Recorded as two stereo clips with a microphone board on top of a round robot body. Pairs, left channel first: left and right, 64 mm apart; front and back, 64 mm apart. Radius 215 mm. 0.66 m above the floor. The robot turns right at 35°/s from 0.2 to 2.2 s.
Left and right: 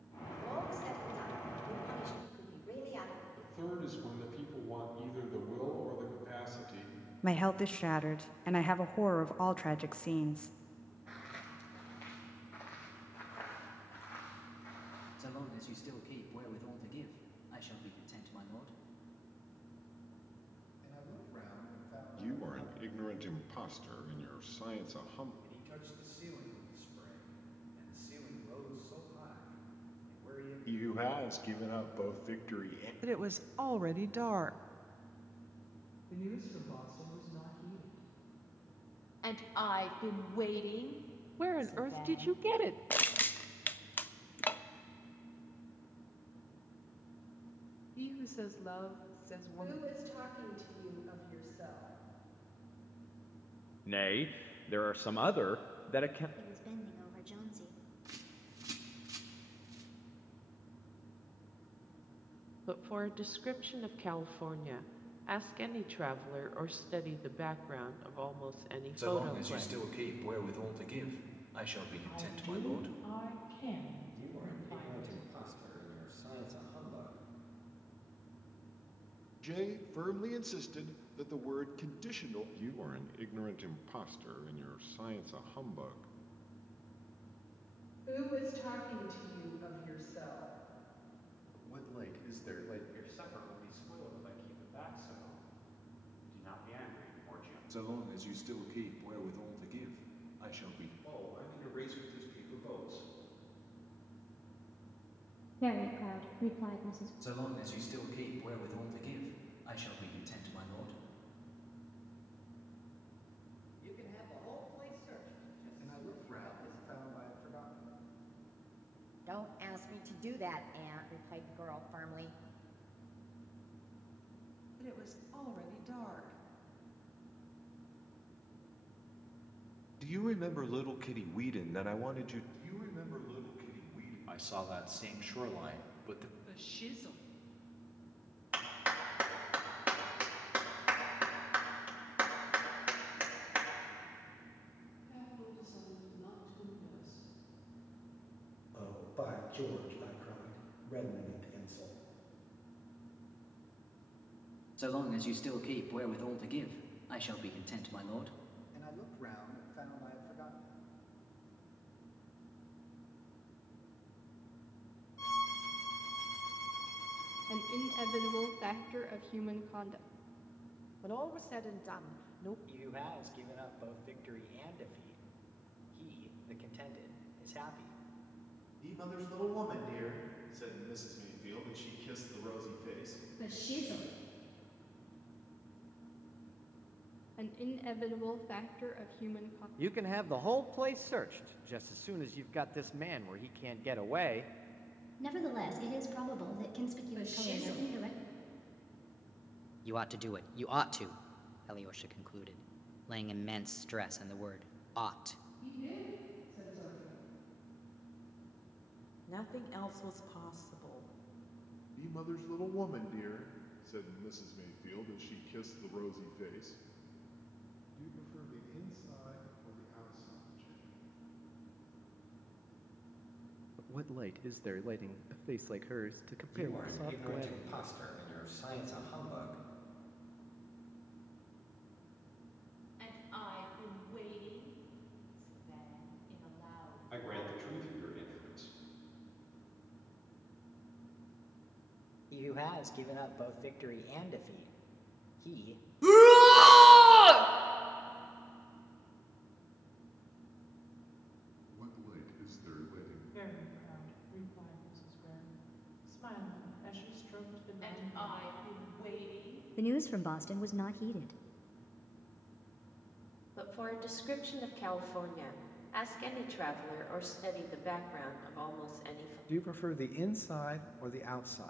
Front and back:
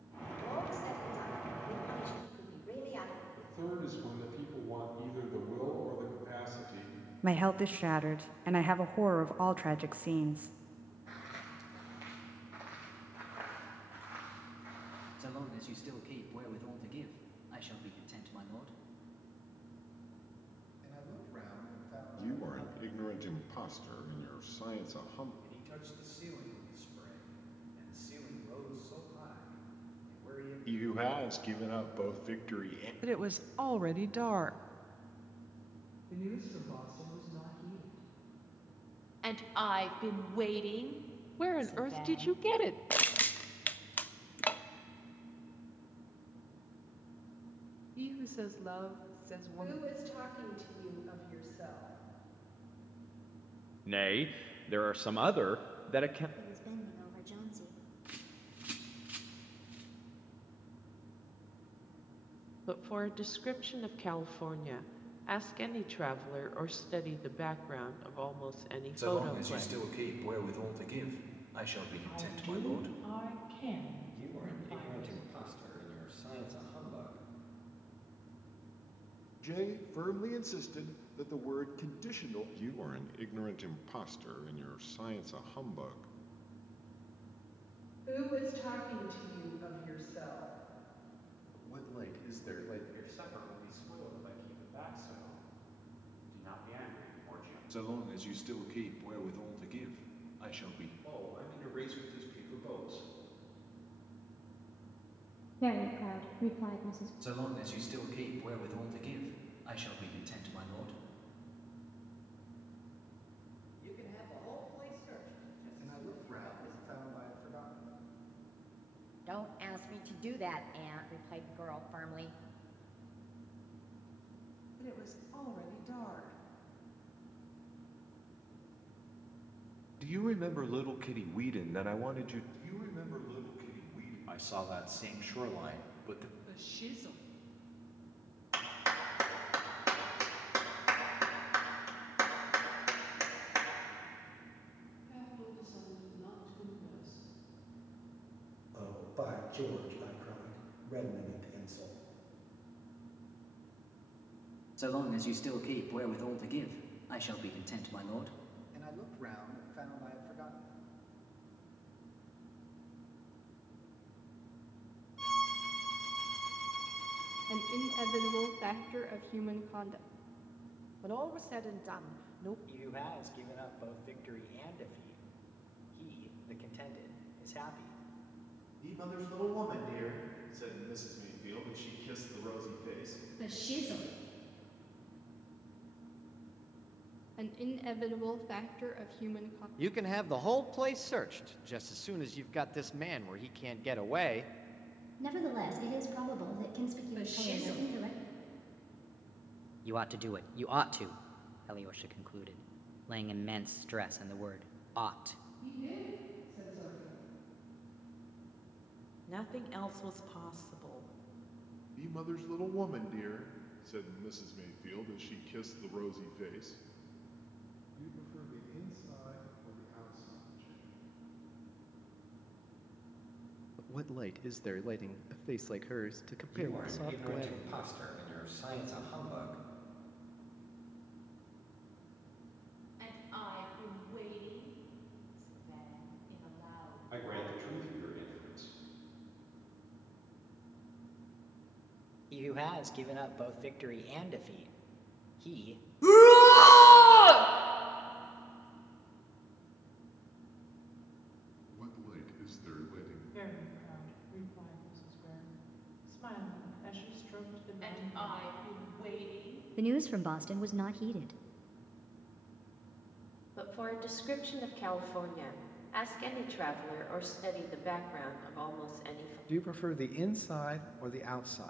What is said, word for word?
Well, several dynamically punishment could be really The accurate. third is when the people want either the will or the capacity. My health is shattered, and I have a horror of all tragic scenes. So long as you still keep wherewithal to give, I shall be content, my lord. And I looked round and found You are an ignorant impostor, and your science a hum. And he touched the ceiling with the spray, and the ceiling rose so high, and where he He who has given up both victory and that it was already dark. The news from Boston was not heeded. And I've been waiting. Where on earth bad. did you get it? He who says love says woman. Who is talking to you of yourself? Nay, there are some other that account. He was bending over Jonesy. But for a description of California, ask any traveler or study the background of almost any so photo. So long as play. You still keep wherewithal to give, I shall be content, my lord. I can. You are an ignorant impostor, and your science a humbug. Jay firmly insisted that the word conditional. You are an ignorant impostor, and your science a humbug. Who is talking to you of yourself? What light is there? Light. Your supper will be spoiled if I keep it back so. Do not be angry, Morgio. So long as you still keep wherewithal to give, I shall be. Oh, I'm in a race with these paper boats. Very proud, replied Missus So long as you still keep wherewithal to give, I shall be content, my lord. You can have the whole place searched, just and as I soon looked as you round and found I had forgotten. Don't ask me to do that, Aunt, replied the girl firmly. But it was already dark. Do you remember little Kitty Whedon that I wanted you? Do you remember little Kitty Whedon? I saw that same shoreline, but the, the shizzle. Capital decided not to invest. Oh, by George, I cried, reddening at the insult. So long as you still keep wherewithal to give, I shall be content, my lord. And I looked round and found I had forgotten. An inevitable factor of human conduct. When all was said and done, no he who has given up both victory and defeat, he, the contented, is happy. Be mother's little woman, dear, said Missus Mayfield as she kissed the rosy face. The shizzle. An inevitable factor of human conduct. You can have the whole place searched, just as soon as you've got this man where he can't get away. Nevertheless, it is probable that conspicuous colors are indirect. You ought to do it. You ought to, Alyosha concluded, laying immense stress on the word ought. He did, said Zorka. Nothing else was possible. Be mother's little woman, dear, said Missus Mayfield as she kissed the rosy face. Do you prefer the inside or the outside, Jay? What light is there lighting a face like hers to compare you with the soft glare? You are an ignorant impostor, and your science a humbug. And I've been waiting, said Van in a loud I grant the truth of your inference. He who has given up both victory and defeat, he... What light is there lighting? Very proud, replied Missus Graham, smiling as she stroked the and I've been waiting. The news from Boston was not heeded. But for a description of California, ask any traveler or study the background of almost any... Do you prefer the inside or the outside?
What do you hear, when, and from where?
0.4 s a woman speaking: 5° right, 4 m; by 3.3 s 60° left, 4 m
3.4 s a man speaking: straight behind, 4.5 m
7.2 s a woman speaking: 145° left, 0.5 m
11.1 s footsteps: 150° right, 0.6 m; by 15.1 s 130° left, 5.5 m
15.2 s a man speaking: 115° left, 1.8 m
20.8 s a man speaking: 100° left, 5.5 m
22.2 s a man speaking: 15° left, 0.9 m
25.4 s a man speaking: 145° right, 4 m
30.7 s a man speaking: 70° left, 1.1 m
33.0 s a woman speaking: 125° right, 0.5 m
36.1 s a woman speaking: 130° left, 3.5 m
39.2 s a woman speaking: 85° left, 1.0 m
41.4 s a woman speaking: 65° right, 0.5 m
42.9 s crushing: 50° left, 0.5 m
48.0 s a woman speaking: 130° left, 1.0 m
49.6 s a woman speaking: 130° right, 3.5 m
53.9 s a man speaking: 120° left, 0.5 m
56.4 s a woman speaking: 165° right, 1.3 m
58.0 s a bird: 115° right, 0.6 m
62.7 s a woman speaking: 55° right, 0.7 m
69.0 s a man speaking: 150° right, 2.0 m
72.0 s a woman speaking: 100° left, 4.5 m
74.1 s a man speaking: 115° right, 4.5 m
79.4 s a man speaking: 5° left, 1.0 m
82.5 s a man speaking: 75° right, 0.8 m
88.1 s a woman speaking: 60° left, 6 m
91.5 s a man speaking: 40° left, 2.5 m
92.9 s a man speaking: 150° left, 4.5 m
97.7 s a man speaking: 105° right, 1.5 m
101.0 s a man speaking: 105° left, 3.5 m
105.6 s a woman speaking: 45° left, 1.0 m
107.2 s a man speaking: 105° left, 3.5 m
113.8 s a man speaking: 45° left, 5 m
115.8 s a man speaking: 140° left, 4 m
119.3 s a woman speaking: 120° right, 0.8 m
124.8 s a woman speaking: straight ahead, 1.5 m
130.0 s a man speaking: 160° left, 1.0 m
132.5 s a man speaking: 150° right, 3.5 m
134.3 s a man speaking: 150° right, 1.4 m
136.5 s a woman speaking: 170° left, 1.4 m
138.5 s a clap: 150° right, 1.6 m
145.1 s a woman speaking: 70° left, 5 m
148.7 s a man speaking: 145° left, 4.5 m
154.8 s a man speaking: 30° left, 1.4 m
158.7 s a man speaking: 110° left, 2 m
165.2 s a violin: 85° left, 1.1 m
167.5 s a woman speaking: 145° right, 0.9 m
171.0 s a woman speaking: 135° left, 0.9 m
172.7 s a man speaking: 40° right, 1.3 m
178.8 s a man speaking: straight behind, 5.5 m
183.4 s a woman speaking: 95° left, 2 m
187.4 s a woman speaking: 90° left, 0.9 m
189.8 s a man speaking: 95° right, 0.5 m
195.2 s a woman speaking: 175° left, 2.5 m
197.2 s a woman speaking: 130° right, 3 m
199.8 s a man speaking: 165° left, 0.5 m
205.6 s a woman speaking: 150° left, 6 m
209.3 s a woman speaking: 75° left, 0.9 m
212.0 s a man speaking: 100° left, 0.9 m
218.0 s a man speaking: 170° left, 2.5 m
223.8 s a man speaking: 65° right, 0.5 m
226.5 s a man speaking: 125° left, 3 m
233.0 s a woman speaking: 160° left, 4 m
237.1 s a man speaking: 175° left, 6 m
242.3 s a man speaking: 90° left, 0.9 m
246.0 s a shout: 5° right, 1.0 m
251.6 s a man speaking: 105° right, 2.5 m
253.3 s a woman speaking: 60° left, 3 m
257.8 s a woman speaking: 105° left, 4 m
259.8 s a woman speaking: 120° left, 0.6 m
263.6 s a woman speaking: 50° left, 1.8 m
269.5 s a man speaking: 55° left, 0.7 m